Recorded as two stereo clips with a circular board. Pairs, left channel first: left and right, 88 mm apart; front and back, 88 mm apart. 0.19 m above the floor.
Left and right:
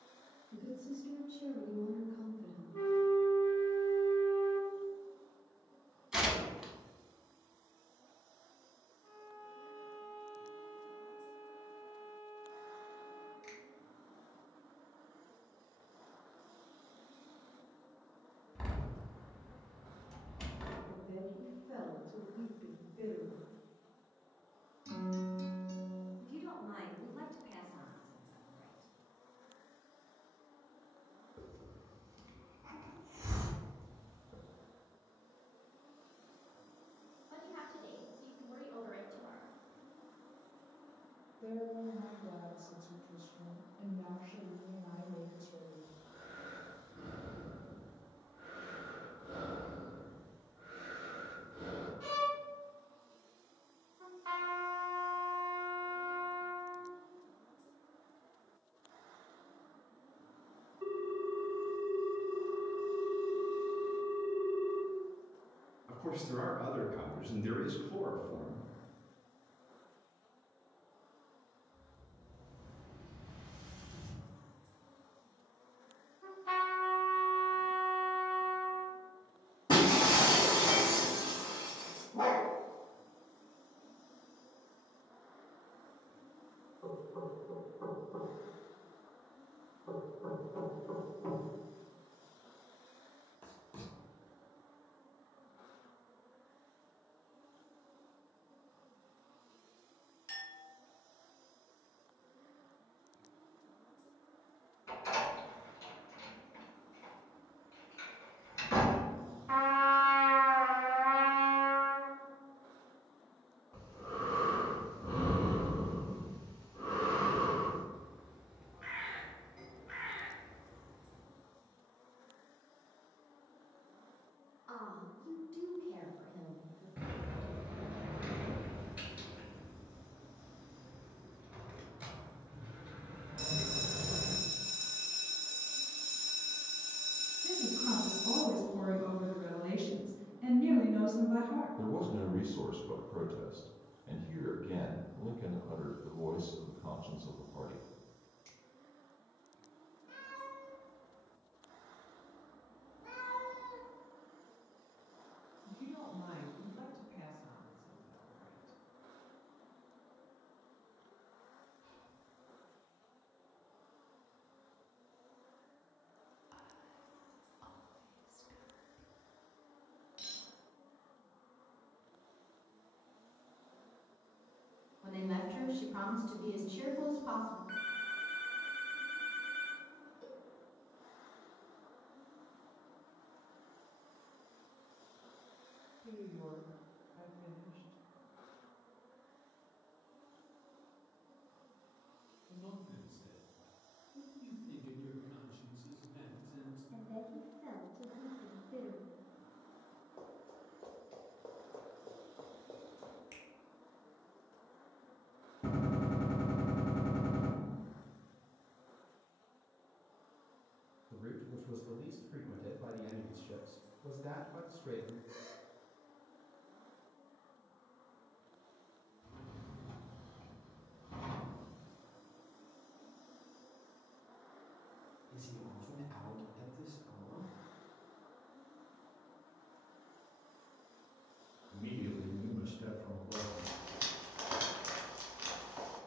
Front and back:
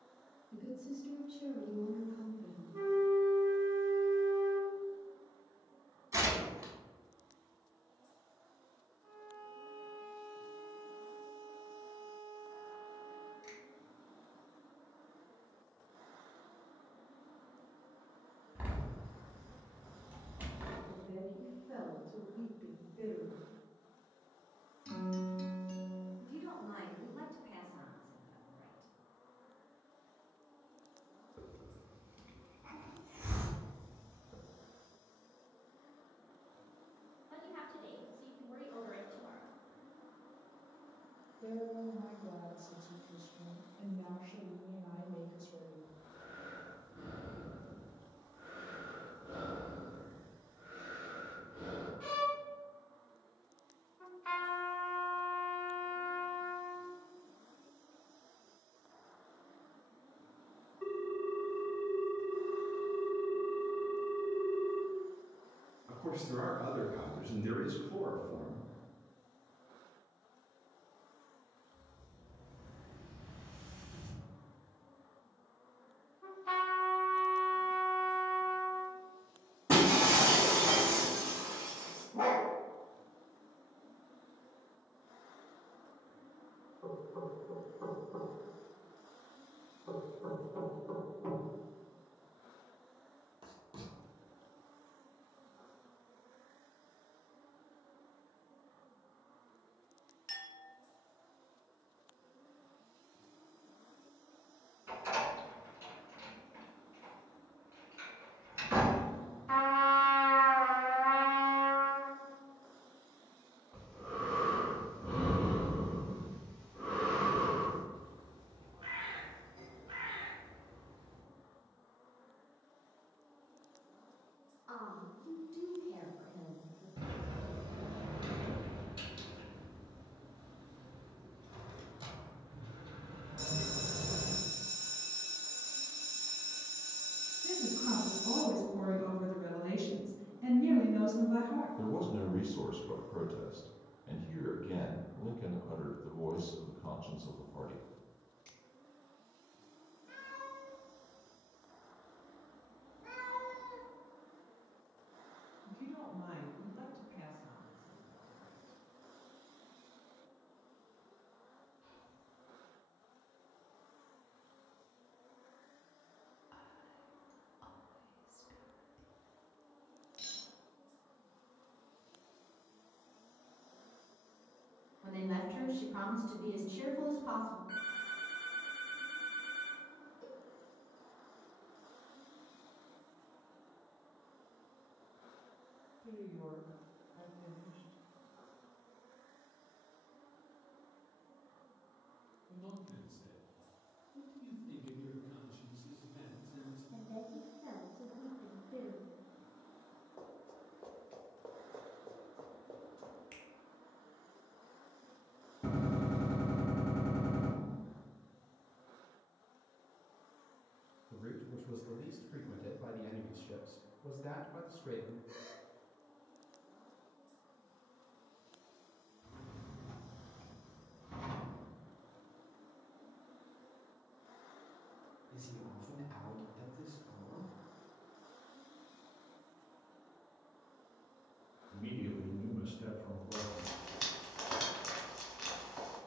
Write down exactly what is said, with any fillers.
The good sister of charity won her confidence. And then he fell to weeping bitterly. If you don't mind, we'd like to pass on this infant, right? What you have today, so you can worry over it tomorrow. There go my dad, said Sir Tristram, and now shall you and I make us ready. Of course, there are other colors, and there is chloroform. Ah, you do care for him. Missus Crump is always poring over the Revelations, and nearly knows them by heart. There was no resource but protest, and here again Lincoln uttered the voice of the conscience of the party. If you don't mind, we'd like to pass on this infant, right? When they left her, she promised to be as cheerful as possible. Here, York, I've finished. Nonsense, then. What do you think in your conscience's hands and... And then he fell to weeping bitterly. The route which was the least frequented by the enemy's ships was that by the Strait of... Is he often out at this hour? Immediately we must step from above.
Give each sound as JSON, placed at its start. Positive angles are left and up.
{"t": 0.5, "sound": "a woman speaking", "azimuth_deg": 105, "distance_m": 1.1}
{"t": 2.7, "sound": "a flute", "azimuth_deg": 140, "distance_m": 0.7}
{"t": 6.1, "sound": "tearing paper", "azimuth_deg": -170, "distance_m": 0.6}
{"t": 9.0, "sound": "a violin", "azimuth_deg": 90, "distance_m": 1.1}
{"t": 13.4, "sound": "a finger snap", "azimuth_deg": 180, "distance_m": 1.1}
{"t": 18.6, "sound": "a door slam", "azimuth_deg": 165, "distance_m": 0.7}
{"t": 20.9, "sound": "a woman speaking", "azimuth_deg": 50, "distance_m": 1.4}
{"t": 24.9, "sound": "a guitar", "azimuth_deg": -70, "distance_m": 0.5}
{"t": 26.2, "sound": "a woman speaking", "azimuth_deg": 155, "distance_m": 1.6}
{"t": 31.4, "sound": "a hiss", "azimuth_deg": -125, "distance_m": 0.6}
{"t": 37.3, "sound": "a woman speaking", "azimuth_deg": 65, "distance_m": 1.3}
{"t": 41.4, "sound": "a woman speaking", "azimuth_deg": 135, "distance_m": 1.6}
{"t": 45.9, "sound": "breathing", "azimuth_deg": 165, "distance_m": 1.3}
{"t": 52.0, "sound": "a violin", "azimuth_deg": 65, "distance_m": 1.6}
{"t": 54.0, "sound": "a trumpet", "azimuth_deg": -75, "distance_m": 0.6}
{"t": 60.8, "sound": "a ringtone", "azimuth_deg": -65, "distance_m": 0.5}
{"t": 65.9, "sound": "a man speaking", "azimuth_deg": 175, "distance_m": 1.3}
{"t": 71.7, "sound": "an explosion", "azimuth_deg": 80, "distance_m": 1.5}
{"t": 76.2, "sound": "a trumpet", "azimuth_deg": 80, "distance_m": 1.3}
{"t": 79.7, "sound": "breaking glass", "azimuth_deg": 120, "distance_m": 1.9}
{"t": 82.1, "sound": "a dog barking", "azimuth_deg": 115, "distance_m": 1.1}
{"t": 86.8, "sound": "knocking", "azimuth_deg": 130, "distance_m": 1.3}
{"t": 93.4, "sound": "writing", "azimuth_deg": 160, "distance_m": 0.8}
{"t": 100.3, "sound": "a clink", "azimuth_deg": 50, "distance_m": 1.3}
{"t": 104.9, "sound": "a door slam", "azimuth_deg": 130, "distance_m": 1.4}
{"t": 109.5, "sound": "a trumpet", "azimuth_deg": -55, "distance_m": 1.7}
{"t": 113.7, "sound": "breathing", "azimuth_deg": 70, "distance_m": 2.0}
{"t": 117.9, "sound": "a bird", "azimuth_deg": -170, "distance_m": 0.6}
{"t": 124.7, "sound": "a woman speaking", "azimuth_deg": 150, "distance_m": 1.8}
{"t": 127.0, "sound": "a sliding door", "azimuth_deg": -165, "distance_m": 0.6}
{"t": 133.4, "sound": "a bell", "azimuth_deg": -165, "distance_m": 0.8}
{"t": 137.4, "sound": "a woman speaking", "azimuth_deg": -160, "distance_m": 1.5}
{"t": 141.8, "sound": "a man speaking", "azimuth_deg": -55, "distance_m": 1.2}
{"t": 148.4, "sound": "a finger snap", "azimuth_deg": 65, "distance_m": 1.6}
{"t": 150.1, "sound": "a cat meowing", "azimuth_deg": 80, "distance_m": 1.3}
{"t": 155.7, "sound": "a woman speaking", "azimuth_deg": 125, "distance_m": 1.8}
{"t": 161.8, "sound": "whispering", "azimuth_deg": 115, "distance_m": 1.4}
{"t": 166.5, "sound": "whispering", "azimuth_deg": -5, "distance_m": 1.2}
{"t": 170.2, "sound": "cutlery clinking", "azimuth_deg": -45, "distance_m": 0.6}
{"t": 175.0, "sound": "a woman speaking", "azimuth_deg": -160, "distance_m": 1.6}
{"t": 177.7, "sound": "a phone ringing", "azimuth_deg": 175, "distance_m": 1.6}
{"t": 180.2, "sound": "a cowbell", "azimuth_deg": 20, "distance_m": 0.9}
{"t": 186.0, "sound": "a woman speaking", "azimuth_deg": -65, "distance_m": 1.2}
{"t": 192.5, "sound": "a man speaking", "azimuth_deg": 105, "distance_m": 1.4}
{"t": 196.9, "sound": "a woman speaking", "azimuth_deg": -170, "distance_m": 1.7}
{"t": 200.2, "sound": "running footsteps", "azimuth_deg": 60, "distance_m": 1.3}
{"t": 203.3, "sound": "a finger snap", "azimuth_deg": -65, "distance_m": 0.9}
{"t": 205.6, "sound": "a gunshot", "azimuth_deg": 55, "distance_m": 1.6}
{"t": 211.1, "sound": "a man speaking", "azimuth_deg": -55, "distance_m": 1.1}
{"t": 215.3, "sound": "a gasp", "azimuth_deg": -130, "distance_m": 1.0}
{"t": 219.2, "sound": "a drawer", "azimuth_deg": 95, "distance_m": 1.5}
{"t": 225.3, "sound": "a man speaking", "azimuth_deg": 55, "distance_m": 1.5}
{"t": 231.7, "sound": "a man speaking", "azimuth_deg": 110, "distance_m": 1.9}
{"t": 233.3, "sound": "frying", "azimuth_deg": -85, "distance_m": 1.2}